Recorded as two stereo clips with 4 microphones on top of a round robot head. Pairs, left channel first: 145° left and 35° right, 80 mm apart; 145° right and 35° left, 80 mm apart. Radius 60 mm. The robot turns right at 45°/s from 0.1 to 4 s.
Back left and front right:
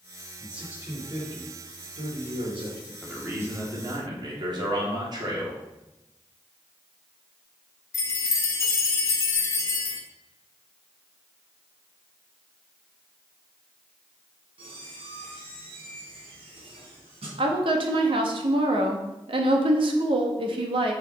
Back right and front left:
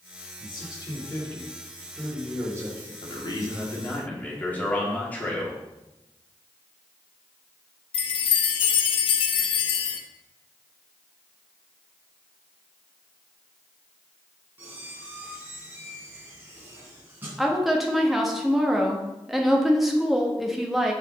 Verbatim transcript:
In sixteen fifty, thirty years after the reason that the diamond makers are on my trail. I will go to my house tomorrow and open the school if you like.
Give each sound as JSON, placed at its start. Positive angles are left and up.
{"t": 0.4, "sound": "a man speaking", "azimuth_deg": -120, "distance_m": 4.5}
{"t": 3.0, "sound": "a man speaking", "azimuth_deg": -115, "distance_m": 2.5}
{"t": 7.9, "sound": "a chime", "azimuth_deg": -160, "distance_m": 1.2}
{"t": 14.6, "sound": "a squeak", "azimuth_deg": -30, "distance_m": 3.0}
{"t": 17.4, "sound": "a woman speaking", "azimuth_deg": -50, "distance_m": 1.5}